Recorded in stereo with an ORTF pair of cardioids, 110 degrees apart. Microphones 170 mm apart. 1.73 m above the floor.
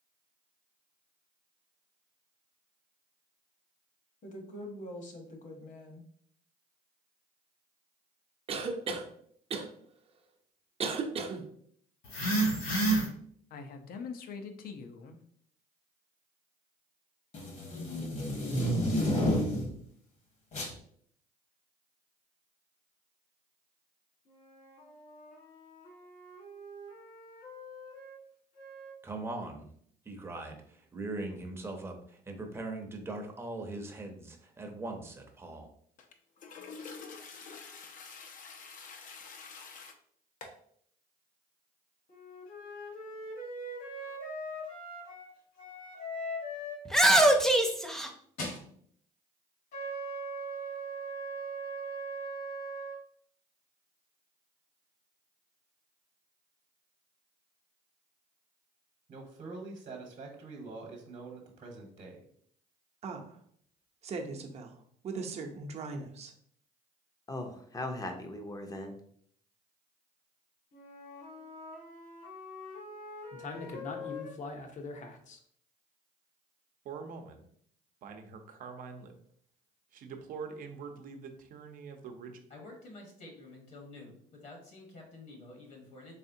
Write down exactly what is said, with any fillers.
For the good wills of the good man. I have demonstrated to you Come on, he cried, rearing himself up and preparing to dart all his heads at once at Paul. No thoroughly satisfactory law is known at the present day. Ah, said Isabel, with a certain dryness. Oh, how happy we were then. In time they could not even fly after their hats. For a moment, biting her carmine lip, she deplored inwardly the tyranny of the rich. I worked in my stateroom until noon, without seeing Captain Nemo even for an instant.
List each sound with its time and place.
4.2 s a woman speaking: 55° left, 1.1 m
8.5 s a cough: 35° right, 0.8 m
12.0 s a phone buzzing: 70° left, 1.7 m
13.5 s a man speaking: 65° left, 0.6 m
17.3 s tape being pulled: 50° left, 1.2 m
24.2 s a flute: 65° left, 1.7 m
29.0 s a man speaking: 15° right, 0.8 m
36.0 s a toilet flushing: 55° left, 0.6 m
40.4 s tapping: 60° left, 1.0 m
42.1 s a flute: 65° left, 1.4 m
46.9 s a shout: 5° left, 0.7 m
48.4 s crushing: 60° left, 1.2 m
49.7 s a trumpet: 55° left, 1.2 m
59.1 s a man speaking: 45° right, 1.1 m
63.0 s a woman speaking: 40° right, 0.8 m
67.3 s a man speaking: 25° left, 0.7 m
70.7 s a flute: 65° left, 1.6 m
73.3 s a man speaking: 50° left, 0.8 m
76.8 s a man speaking: 60° right, 0.8 m
82.5 s a man speaking: 60° left, 1.2 m